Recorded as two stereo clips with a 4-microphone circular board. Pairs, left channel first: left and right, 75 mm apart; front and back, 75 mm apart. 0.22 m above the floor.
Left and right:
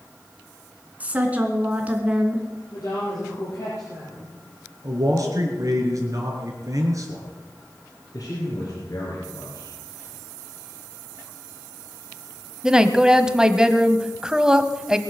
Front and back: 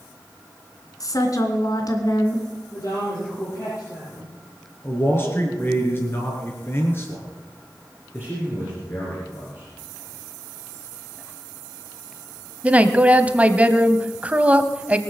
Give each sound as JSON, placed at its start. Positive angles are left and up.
{"t": 1.0, "sound": "a woman speaking", "azimuth_deg": -25, "distance_m": 2.5}
{"t": 2.7, "sound": "a woman speaking", "azimuth_deg": 45, "distance_m": 6.0}
{"t": 4.8, "sound": "a man speaking", "azimuth_deg": -55, "distance_m": 4.5}
{"t": 8.1, "sound": "a man speaking", "azimuth_deg": 55, "distance_m": 4.5}
{"t": 12.6, "sound": "a woman speaking", "azimuth_deg": -150, "distance_m": 1.0}